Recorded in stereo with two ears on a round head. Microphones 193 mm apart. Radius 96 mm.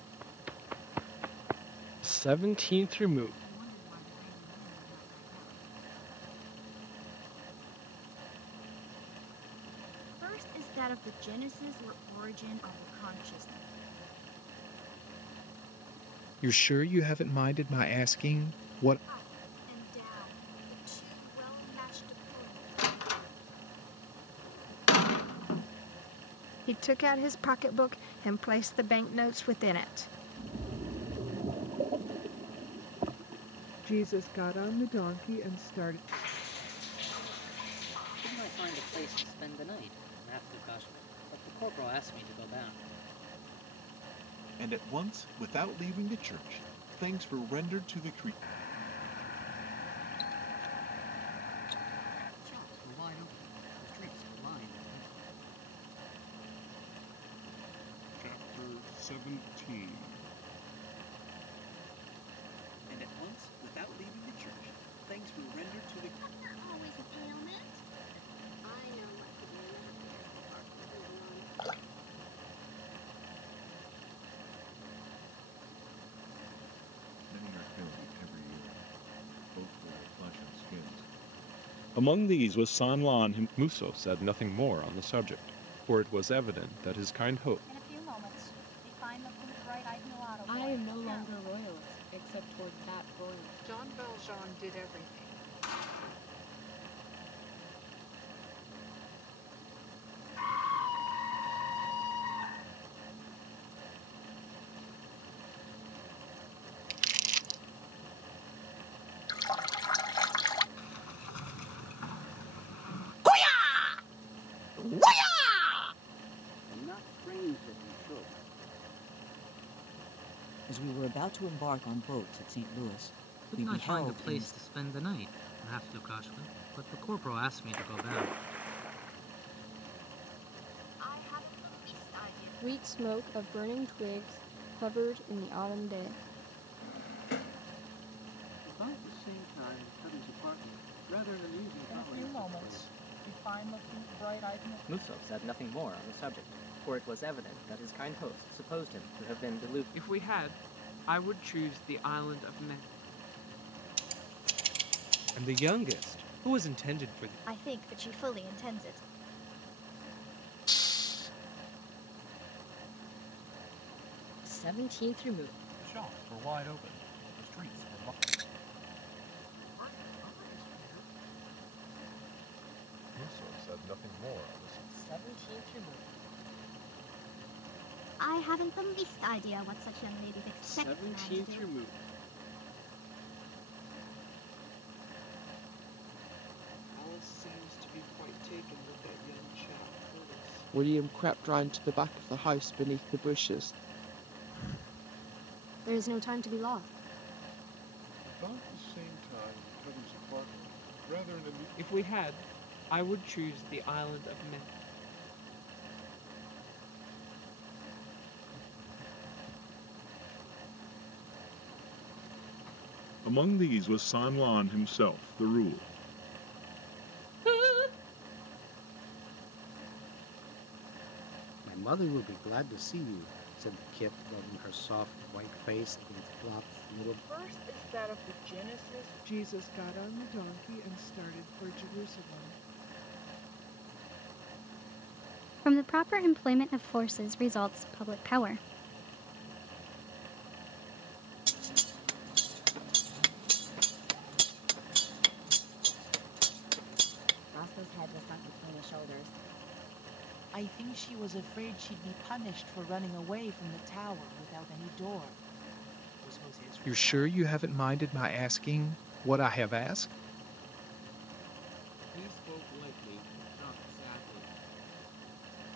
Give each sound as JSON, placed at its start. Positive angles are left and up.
{"t": 0.2, "sound": "footsteps", "side_deg": -5}
{"t": 2.0, "sound": "a man speaking", "side_deg": -5}
{"t": 3.5, "sound": "a woman speaking", "side_deg": 75}
{"t": 10.2, "sound": "a woman speaking", "side_deg": -70}
{"t": 16.4, "sound": "a man speaking", "side_deg": 40}
{"t": 19.1, "sound": "a woman speaking", "side_deg": 75}
{"t": 22.8, "sound": "a door slam", "side_deg": 75}
{"t": 26.7, "sound": "a woman speaking", "side_deg": 60}
{"t": 30.4, "sound": "a splash", "side_deg": -30}
{"t": 33.9, "sound": "a woman speaking", "side_deg": 45}
{"t": 36.1, "sound": "dripping", "side_deg": 50}
{"t": 38.2, "sound": "a man speaking", "side_deg": 40}
{"t": 44.6, "sound": "a man speaking", "side_deg": -30}
{"t": 48.4, "sound": "a doorbell", "side_deg": 45}
{"t": 52.4, "sound": "a man speaking", "side_deg": 45}
{"t": 58.2, "sound": "a man speaking", "side_deg": 35}
{"t": 62.9, "sound": "a man speaking", "side_deg": 40}
{"t": 66.2, "sound": "a woman speaking", "side_deg": 60}
{"t": 68.6, "sound": "a woman speaking", "side_deg": 70}
{"t": 71.6, "sound": "dripping", "side_deg": 20}
{"t": 77.3, "sound": "a man speaking", "side_deg": -60}
{"t": 82.0, "sound": "a man speaking", "side_deg": 30}
{"t": 83.6, "sound": "a man speaking", "side_deg": -35}
{"t": 87.7, "sound": "a woman speaking", "side_deg": 0}
{"t": 90.5, "sound": "a woman speaking", "side_deg": 25}
{"t": 93.7, "sound": "a woman speaking", "side_deg": 0}
{"t": 95.6, "sound": "a gunshot", "side_deg": 75}
{"t": 100.4, "sound": "a scream", "side_deg": 80}
{"t": 106.9, "sound": "crumpling", "side_deg": -40}
{"t": 109.3, "sound": "a running tap", "side_deg": 20}
{"t": 110.8, "sound": "a sliding door", "side_deg": 85}
{"t": 113.2, "sound": "a shout", "side_deg": 0}
{"t": 116.7, "sound": "a man speaking", "side_deg": 10}
{"t": 120.7, "sound": "a man speaking", "side_deg": 25}
{"t": 123.5, "sound": "a man speaking", "side_deg": 0}
{"t": 127.7, "sound": "a splash", "side_deg": -5}
{"t": 131.0, "sound": "a woman speaking", "side_deg": 85}
{"t": 132.6, "sound": "a woman speaking", "side_deg": -20}
{"t": 136.8, "sound": "a drawer", "side_deg": 55}
{"t": 138.7, "sound": "a man speaking", "side_deg": 80}
{"t": 141.9, "sound": "a woman speaking", "side_deg": 20}
{"t": 144.9, "sound": "a man speaking", "side_deg": 10}
{"t": 149.9, "sound": "a woman speaking", "side_deg": 70}
{"t": 154.0, "sound": "scissors", "side_deg": -25}
{"t": 155.4, "sound": "a man speaking", "side_deg": -35}
{"t": 157.5, "sound": "a woman speaking", "side_deg": 0}
{"t": 160.7, "sound": "a hiss", "side_deg": 20}
{"t": 164.4, "sound": "a man speaking", "side_deg": 55}
{"t": 165.8, "sound": "a man speaking", "side_deg": -10}
{"t": 168.2, "sound": "a camera shutter", "side_deg": 0}
{"t": 169.5, "sound": "a man speaking", "side_deg": 90}
{"t": 173.2, "sound": "a man speaking", "side_deg": -20}
{"t": 174.9, "sound": "a man speaking", "side_deg": 5}
{"t": 178.2, "sound": "a woman speaking", "side_deg": 70}
{"t": 180.6, "sound": "a man speaking", "side_deg": 70}
{"t": 187.0, "sound": "a woman speaking", "side_deg": 30}
{"t": 190.7, "sound": "a woman speaking", "side_deg": -25}
{"t": 194.5, "sound": "a thud", "side_deg": 10}
{"t": 195.9, "sound": "a woman speaking", "side_deg": -20}
{"t": 198.2, "sound": "a man speaking", "side_deg": -40}
{"t": 201.8, "sound": "a woman speaking", "side_deg": 30}
{"t": 208.5, "sound": "running footsteps", "side_deg": 0}
{"t": 213.2, "sound": "a man speaking", "side_deg": 60}
{"t": 217.4, "sound": "singing", "side_deg": -30}
{"t": 221.7, "sound": "a man speaking", "side_deg": 65}
{"t": 227.3, "sound": "a woman speaking", "side_deg": -5}
{"t": 229.2, "sound": "a woman speaking", "side_deg": 40}
{"t": 235.7, "sound": "a woman speaking", "side_deg": 5}
{"t": 241.5, "sound": "scissors", "side_deg": -25}
{"t": 247.5, "sound": "a woman speaking", "side_deg": -50}
{"t": 250.5, "sound": "a man speaking", "side_deg": 0}
{"t": 256.9, "sound": "a man speaking", "side_deg": 5}
{"t": 262.1, "sound": "a woman speaking", "side_deg": 25}